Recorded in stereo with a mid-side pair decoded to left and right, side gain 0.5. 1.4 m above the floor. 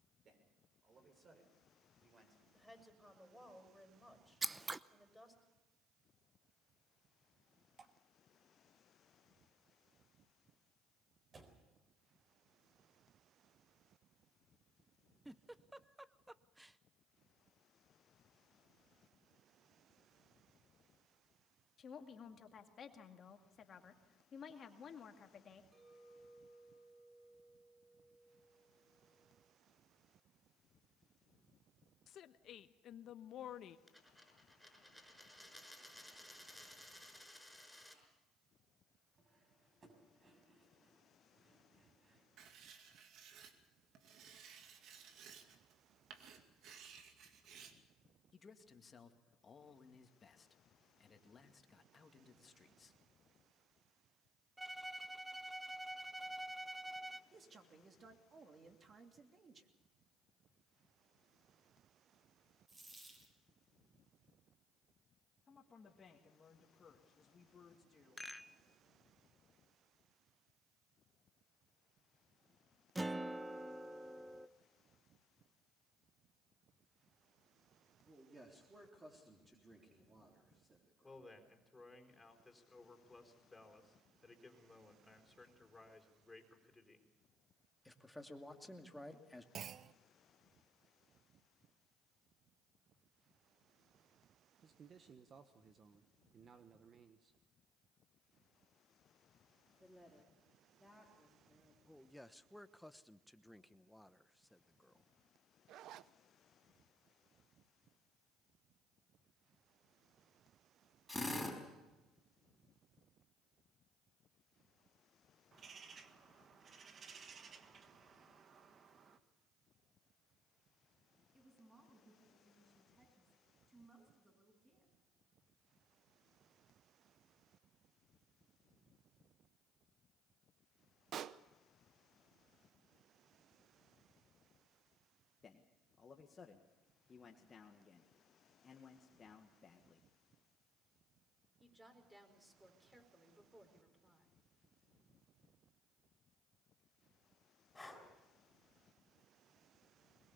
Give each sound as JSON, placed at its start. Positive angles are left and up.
{"t": 0.2, "sound": "a man speaking", "azimuth_deg": -50, "distance_m": 6.0}
{"t": 2.5, "sound": "a woman speaking", "azimuth_deg": 5, "distance_m": 6.0}
{"t": 4.4, "sound": "scissors", "azimuth_deg": -20, "distance_m": 0.7}
{"t": 7.8, "sound": "dripping", "azimuth_deg": -40, "distance_m": 1.7}
{"t": 11.3, "sound": "a door slam", "azimuth_deg": -30, "distance_m": 4.0}
{"t": 15.2, "sound": "a giggle", "azimuth_deg": -5, "distance_m": 0.7}
{"t": 21.8, "sound": "a woman speaking", "azimuth_deg": 45, "distance_m": 2.0}
{"t": 25.7, "sound": "a clink", "azimuth_deg": -25, "distance_m": 9.0}
{"t": 32.1, "sound": "a woman speaking", "azimuth_deg": 60, "distance_m": 1.1}
{"t": 33.9, "sound": "a dropped coin", "azimuth_deg": 0, "distance_m": 6.0}
{"t": 39.2, "sound": "cutlery clinking", "azimuth_deg": -35, "distance_m": 6.5}
{"t": 42.4, "sound": "writing", "azimuth_deg": -65, "distance_m": 2.5}
{"t": 48.3, "sound": "a man speaking", "azimuth_deg": 35, "distance_m": 2.5}
{"t": 54.6, "sound": "a violin", "azimuth_deg": -10, "distance_m": 0.6}
{"t": 57.3, "sound": "a man speaking", "azimuth_deg": -35, "distance_m": 3.0}
{"t": 62.7, "sound": "a dropped coin", "azimuth_deg": -30, "distance_m": 7.0}
{"t": 65.5, "sound": "a woman speaking", "azimuth_deg": 35, "distance_m": 2.5}
{"t": 68.2, "sound": "a rattle", "azimuth_deg": 15, "distance_m": 0.9}
{"t": 73.0, "sound": "a guitar", "azimuth_deg": -10, "distance_m": 0.9}
{"t": 78.0, "sound": "a man speaking", "azimuth_deg": -20, "distance_m": 4.0}
{"t": 81.0, "sound": "a man speaking", "azimuth_deg": 20, "distance_m": 4.5}
{"t": 87.8, "sound": "a man speaking", "azimuth_deg": 10, "distance_m": 2.5}
{"t": 89.5, "sound": "a clunk", "azimuth_deg": -55, "distance_m": 0.7}
{"t": 94.6, "sound": "a man speaking", "azimuth_deg": -45, "distance_m": 1.3}
{"t": 99.8, "sound": "a woman speaking", "azimuth_deg": -5, "distance_m": 4.0}
{"t": 101.8, "sound": "a man speaking", "azimuth_deg": 5, "distance_m": 1.1}
{"t": 105.7, "sound": "a zipper", "azimuth_deg": -65, "distance_m": 0.6}
{"t": 111.1, "sound": "a drill", "azimuth_deg": 10, "distance_m": 4.5}
{"t": 115.5, "sound": "a bird", "azimuth_deg": -40, "distance_m": 1.6}
{"t": 121.3, "sound": "a woman speaking", "azimuth_deg": -20, "distance_m": 9.5}
{"t": 131.1, "sound": "a pop", "azimuth_deg": -55, "distance_m": 0.8}
{"t": 135.4, "sound": "a man speaking", "azimuth_deg": 35, "distance_m": 1.7}
{"t": 141.6, "sound": "a woman speaking", "azimuth_deg": -10, "distance_m": 5.0}
{"t": 147.8, "sound": "breathing", "azimuth_deg": 15, "distance_m": 5.0}